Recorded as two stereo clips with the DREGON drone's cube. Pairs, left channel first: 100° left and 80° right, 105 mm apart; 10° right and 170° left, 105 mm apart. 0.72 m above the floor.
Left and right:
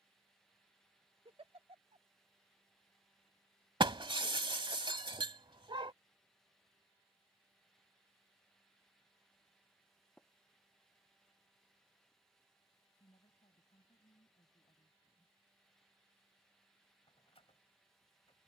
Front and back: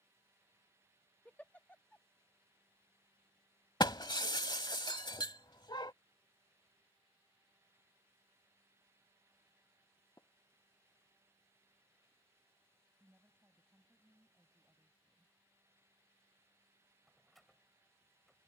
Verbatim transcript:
never tried to comfort me as the others did.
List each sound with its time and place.
1.2 s a giggle: 90° right
3.8 s breaking glass: 45° right
10.2 s tapping: 25° left
13.0 s a woman speaking: 95° left
17.1 s a door slam: 75° left